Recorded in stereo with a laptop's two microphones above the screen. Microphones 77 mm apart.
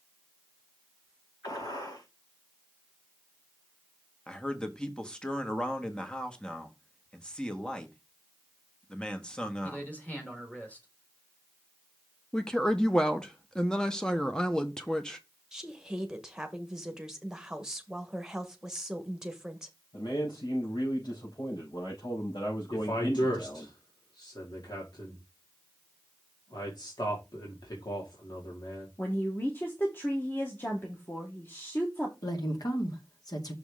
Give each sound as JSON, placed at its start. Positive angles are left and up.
{"t": 1.4, "sound": "a gunshot", "side_deg": 65, "distance_m": 5.0}
{"t": 4.3, "sound": "a man speaking", "side_deg": 10, "distance_m": 1.4}
{"t": 9.6, "sound": "a man speaking", "side_deg": 20, "distance_m": 1.4}
{"t": 12.3, "sound": "a woman speaking", "side_deg": 10, "distance_m": 0.6}
{"t": 15.5, "sound": "a woman speaking", "side_deg": -10, "distance_m": 0.9}
{"t": 19.9, "sound": "a man speaking", "side_deg": 90, "distance_m": 4.5}
{"t": 22.7, "sound": "a man speaking", "side_deg": 65, "distance_m": 2.5}
{"t": 29.0, "sound": "a woman speaking", "side_deg": 25, "distance_m": 1.0}
{"t": 32.2, "sound": "a woman speaking", "side_deg": 55, "distance_m": 2.0}